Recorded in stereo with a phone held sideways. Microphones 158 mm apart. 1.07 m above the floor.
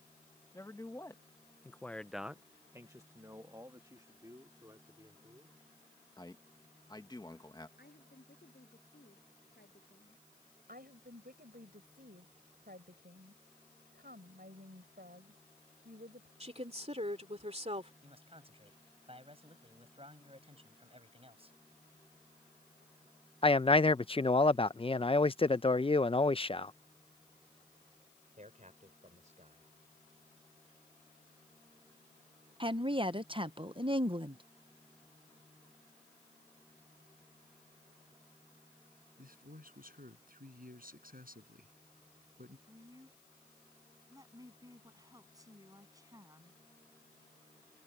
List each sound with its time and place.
0.5 s a man speaking: 20° left (ahead or behind); by 5.5 s 20° right (ahead or behind)
6.2 s a man speaking: 25° left (ahead or behind)
7.8 s a woman speaking: 80° left
10.7 s a woman speaking: 70° right (ahead or behind)
16.4 s a woman speaking: 40° right (ahead or behind)
18.0 s a man speaking: 40° right (ahead or behind)
23.4 s a man speaking: 35° left (ahead or behind)
28.4 s a man speaking: 50° right (ahead or behind)
32.6 s a woman speaking: 35° right (ahead or behind)
39.2 s a man speaking: 65° right (ahead or behind)
42.7 s a woman speaking: 20° right (ahead or behind)